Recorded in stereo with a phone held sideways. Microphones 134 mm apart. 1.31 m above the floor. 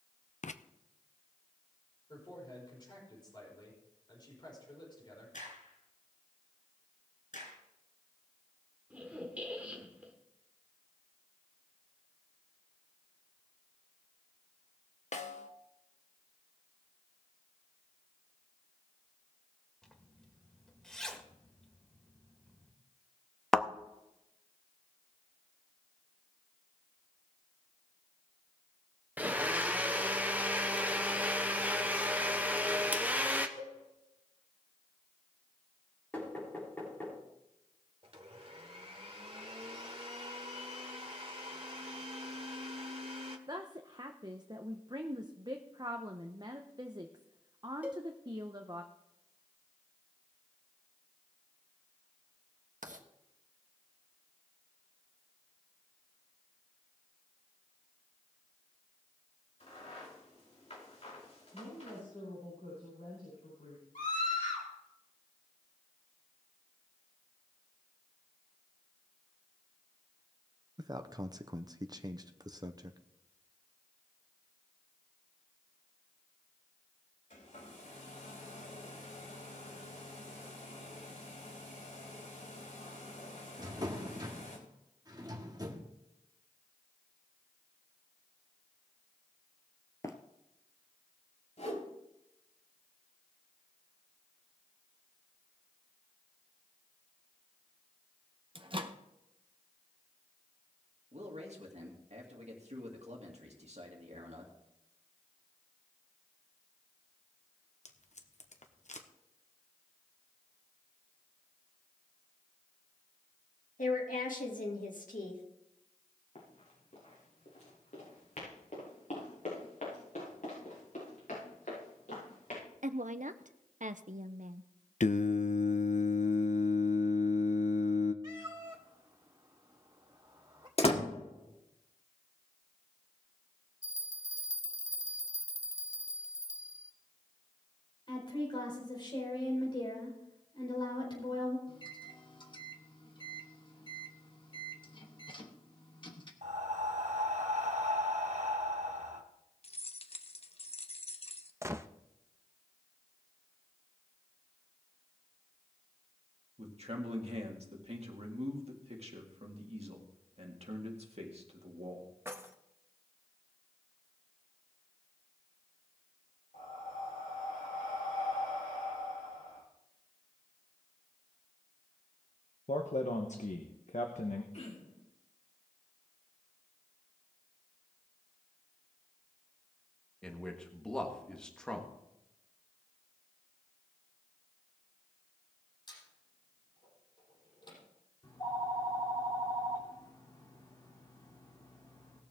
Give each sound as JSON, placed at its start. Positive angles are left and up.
{"t": 0.4, "sound": "writing", "side_deg": 60, "distance_m": 0.5}
{"t": 2.1, "sound": "a man speaking", "side_deg": 35, "distance_m": 5.5}
{"t": 5.3, "sound": "a crack", "side_deg": 70, "distance_m": 4.5}
{"t": 8.9, "sound": "a squeak", "side_deg": -10, "distance_m": 1.6}
{"t": 15.1, "sound": "a snare drum", "side_deg": 60, "distance_m": 1.0}
{"t": 19.8, "sound": "a zipper", "side_deg": 5, "distance_m": 1.6}
{"t": 23.5, "sound": "a thud", "side_deg": 0, "distance_m": 0.7}
{"t": 29.2, "sound": "a blender", "side_deg": -10, "distance_m": 0.9}
{"t": 33.6, "sound": "a cowbell", "side_deg": 70, "distance_m": 2.5}
{"t": 36.1, "sound": "knocking", "side_deg": 15, "distance_m": 3.5}
{"t": 38.0, "sound": "a blender", "side_deg": -45, "distance_m": 1.3}
{"t": 43.5, "sound": "a woman speaking", "side_deg": -30, "distance_m": 0.7}
{"t": 47.8, "sound": "a cowbell", "side_deg": -10, "distance_m": 1.1}
{"t": 52.8, "sound": "writing", "side_deg": -70, "distance_m": 1.3}
{"t": 59.6, "sound": "a crack", "side_deg": 50, "distance_m": 2.5}
{"t": 61.5, "sound": "a woman speaking", "side_deg": 60, "distance_m": 7.5}
{"t": 64.0, "sound": "a scream", "side_deg": 65, "distance_m": 2.5}
{"t": 70.8, "sound": "a man speaking", "side_deg": -30, "distance_m": 0.7}
{"t": 77.3, "sound": "a hair dryer", "side_deg": 70, "distance_m": 3.0}
{"t": 83.6, "sound": "a drawer", "side_deg": -30, "distance_m": 1.4}
{"t": 90.0, "sound": "running footsteps", "side_deg": 25, "distance_m": 1.4}
{"t": 91.6, "sound": "a whoosh", "side_deg": 55, "distance_m": 3.0}
{"t": 98.5, "sound": "a microwave", "side_deg": -40, "distance_m": 0.8}
{"t": 101.1, "sound": "a man speaking", "side_deg": -55, "distance_m": 2.0}
{"t": 107.8, "sound": "tape being pulled", "side_deg": 60, "distance_m": 1.0}
{"t": 113.8, "sound": "a woman speaking", "side_deg": 80, "distance_m": 2.5}
{"t": 116.3, "sound": "running footsteps", "side_deg": 55, "distance_m": 5.0}
{"t": 122.8, "sound": "a woman speaking", "side_deg": -65, "distance_m": 0.7}
{"t": 125.0, "sound": "singing", "side_deg": 60, "distance_m": 0.6}
{"t": 128.2, "sound": "a cat meowing", "side_deg": -30, "distance_m": 1.7}
{"t": 130.8, "sound": "a door slam", "side_deg": 45, "distance_m": 1.5}
{"t": 133.8, "sound": "a bell", "side_deg": 60, "distance_m": 0.6}
{"t": 138.1, "sound": "a woman speaking", "side_deg": 35, "distance_m": 4.0}
{"t": 141.7, "sound": "a microwave", "side_deg": 35, "distance_m": 1.2}
{"t": 146.4, "sound": "breathing", "side_deg": -65, "distance_m": 2.0}
{"t": 149.6, "sound": "keys jangling", "side_deg": 45, "distance_m": 0.7}
{"t": 151.6, "sound": "a gunshot", "side_deg": -20, "distance_m": 0.5}
{"t": 156.6, "sound": "a man speaking", "side_deg": -50, "distance_m": 1.9}
{"t": 162.2, "sound": "keys jangling", "side_deg": -20, "distance_m": 0.9}
{"t": 166.5, "sound": "breathing", "side_deg": 80, "distance_m": 2.5}
{"t": 172.7, "sound": "a man speaking", "side_deg": 60, "distance_m": 1.0}
{"t": 174.5, "sound": "throat clearing", "side_deg": 50, "distance_m": 2.0}
{"t": 180.2, "sound": "a man speaking", "side_deg": 5, "distance_m": 1.4}
{"t": 185.9, "sound": "a squeak", "side_deg": 35, "distance_m": 6.0}
{"t": 188.2, "sound": "a phone ringing", "side_deg": 30, "distance_m": 2.5}